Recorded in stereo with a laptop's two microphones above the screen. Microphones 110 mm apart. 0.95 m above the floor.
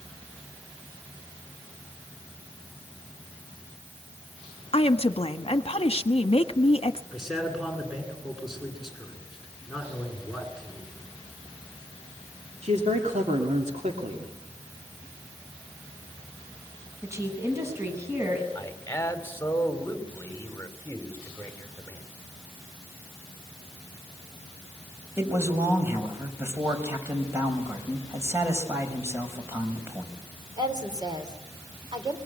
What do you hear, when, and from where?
4.7 s a woman speaking: 55° left (ahead or behind), 1.3 m
7.1 s a man speaking: 5° right (ahead or behind), 10 m
12.6 s a man speaking: 70° right (ahead or behind), 2.5 m
17.0 s a woman speaking: 25° right (ahead or behind), 8 m
18.6 s a man speaking: 20° left (ahead or behind), 3.5 m
25.2 s a man speaking: 20° right (ahead or behind), 5 m
30.6 s a woman speaking: 35° right (ahead or behind), 4 m